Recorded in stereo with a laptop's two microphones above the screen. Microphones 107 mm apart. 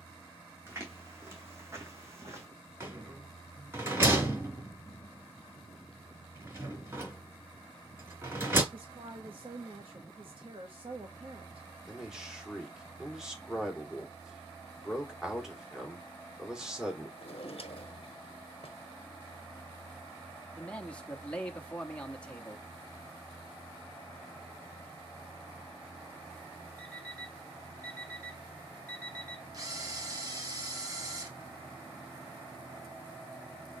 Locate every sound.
0.7 s footsteps: 25° right (ahead or behind), 4 m
2.8 s a rattle: 20° right (ahead or behind), 3.5 m
8.7 s a woman speaking: 50° right (ahead or behind), 1.2 m
11.9 s a man speaking: 5° right (ahead or behind), 3 m
17.2 s a drawer: 65° left (ahead or behind), 1.2 m
20.6 s a man speaking: 10° left (ahead or behind), 1.4 m
26.8 s an alarm clock: 15° left (ahead or behind), 2 m
29.5 s a camera shutter: 35° right (ahead or behind), 1.5 m